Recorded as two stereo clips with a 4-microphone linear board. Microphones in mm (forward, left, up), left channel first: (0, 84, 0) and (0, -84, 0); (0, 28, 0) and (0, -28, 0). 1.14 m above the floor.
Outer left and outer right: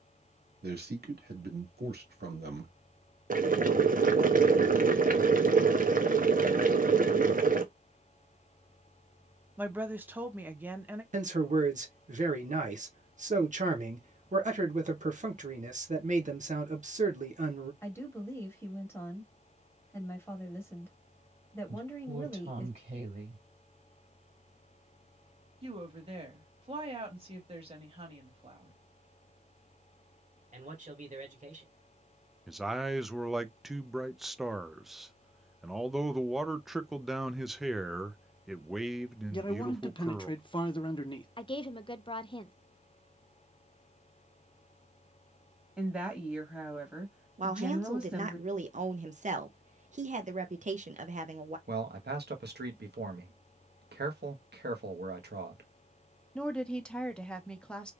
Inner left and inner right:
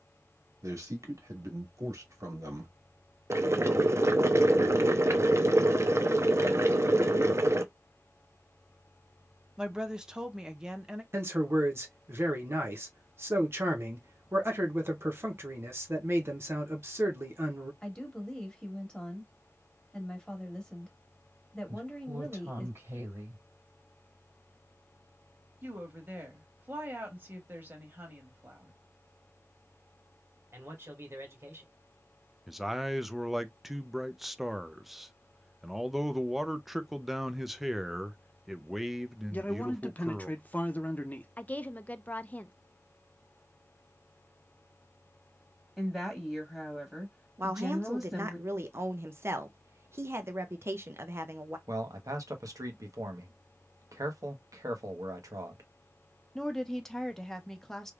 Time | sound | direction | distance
0.6 | a man speaking | 70° right (ahead or behind) | 1.9 m
3.3 | boiling | 55° right (ahead or behind) | 0.7 m
9.6 | a woman speaking | 10° right (ahead or behind) | 0.8 m
11.1 | a man speaking | 45° right (ahead or behind) | 1.0 m
17.8 | a woman speaking | 15° left (ahead or behind) | 1.6 m
21.7 | a woman speaking | 45° right (ahead or behind) | 2 m
25.6 | a woman speaking | 35° right (ahead or behind) | 2.0 m
30.5 | a man speaking | 45° right (ahead or behind) | 2.5 m
32.5 | a man speaking | centre (ahead or behind) | 0.5 m
39.3 | a man speaking | 30° left (ahead or behind) | 0.9 m
41.4 | a woman speaking | 30° left (ahead or behind) | 0.6 m
45.8 | a woman speaking | 5° right (ahead or behind) | 1.3 m
47.4 | a woman speaking | 45° right (ahead or behind) | 0.7 m
51.7 | a man speaking | 75° right (ahead or behind) | 1.2 m
56.4 | a woman speaking | 5° left (ahead or behind) | 0.9 m